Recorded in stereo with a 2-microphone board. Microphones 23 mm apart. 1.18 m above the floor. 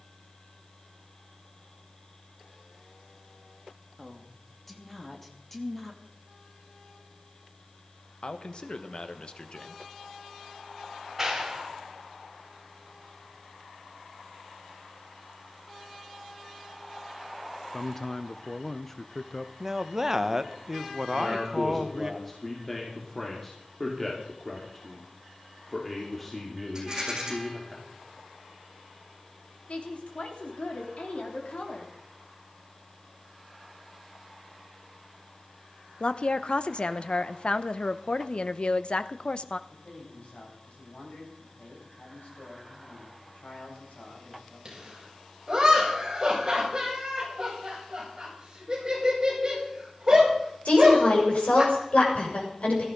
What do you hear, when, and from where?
4.0 s a woman speaking: 10° left (ahead or behind), 2.5 m
8.2 s a man speaking: 40° left (ahead or behind), 1.5 m
11.2 s a clap: 15° right (ahead or behind), 3.5 m
17.7 s a man speaking: 15° left (ahead or behind), 0.7 m
19.6 s a man speaking: 20° right (ahead or behind), 1.1 m
21.1 s a man speaking: 15° left (ahead or behind), 3 m
26.8 s a rattle: 25° right (ahead or behind), 9.5 m
29.7 s a woman speaking: 65° left (ahead or behind), 3.5 m
36.0 s a woman speaking: 45° left (ahead or behind), 0.9 m
39.7 s a man speaking: 75° left (ahead or behind), 8 m
44.6 s laughter: 25° right (ahead or behind), 7.5 m
50.6 s a woman speaking: 70° left (ahead or behind), 6.5 m